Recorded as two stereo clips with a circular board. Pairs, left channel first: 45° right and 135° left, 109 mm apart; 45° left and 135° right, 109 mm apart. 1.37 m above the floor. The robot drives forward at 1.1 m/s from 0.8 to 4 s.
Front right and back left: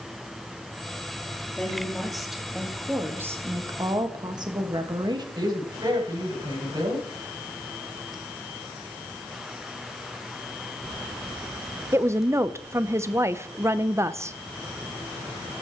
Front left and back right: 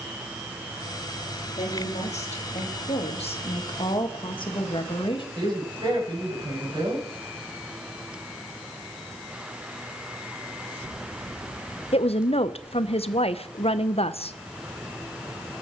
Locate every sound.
1.6 s a woman speaking: 40° left, 3.5 m; by 5.2 s 85° left, 2.5 m
5.3 s a woman speaking: straight behind, 9.5 m
11.9 s a woman speaking: 70° left, 0.9 m